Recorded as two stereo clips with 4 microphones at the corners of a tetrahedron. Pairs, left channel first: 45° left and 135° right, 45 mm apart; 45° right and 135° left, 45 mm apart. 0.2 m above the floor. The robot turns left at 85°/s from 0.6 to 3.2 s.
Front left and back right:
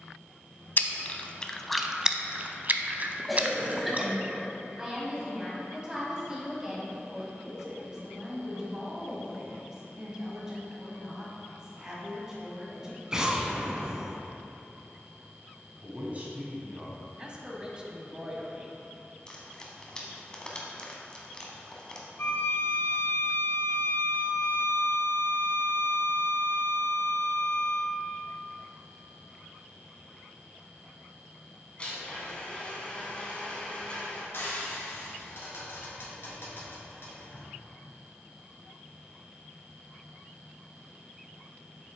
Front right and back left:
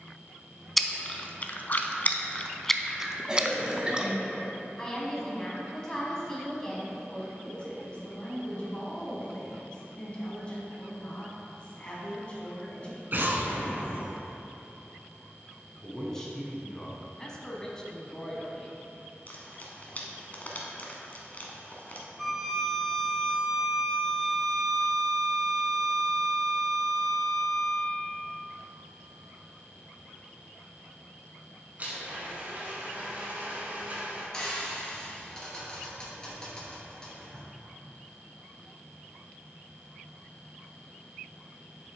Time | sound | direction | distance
0.8 | chewing | 40° left | 0.5 m
3.3 | a cough | 140° left | 1.1 m
4.8 | a woman speaking | 100° right | 1.6 m
7.4 | a woman speaking | 75° right | 1.7 m
13.1 | an explosion | 155° left | 0.9 m
15.8 | a man speaking | 120° right | 1.6 m
17.2 | a man speaking | 95° right | 1.0 m
19.3 | frying | 20° right | 1.0 m
22.2 | a violin | 40° left | 0.8 m
31.8 | a blender | 95° left | 1.8 m
34.3 | frying | 25° left | 2 m